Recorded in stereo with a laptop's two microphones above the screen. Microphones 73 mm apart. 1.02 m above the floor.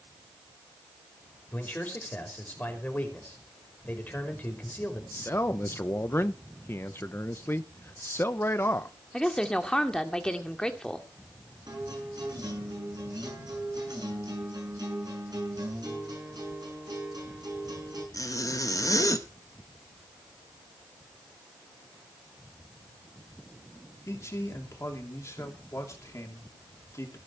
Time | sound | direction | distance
1.5 | a man speaking | 25° left (ahead or behind) | 5 m
5.1 | a man speaking | 30° left (ahead or behind) | 0.7 m
9.1 | a woman speaking | 10° left (ahead or behind) | 2 m
11.7 | a guitar | 65° right (ahead or behind) | 6.5 m
18.1 | a zipper | 50° left (ahead or behind) | 0.9 m
24.1 | a man speaking | 40° left (ahead or behind) | 3 m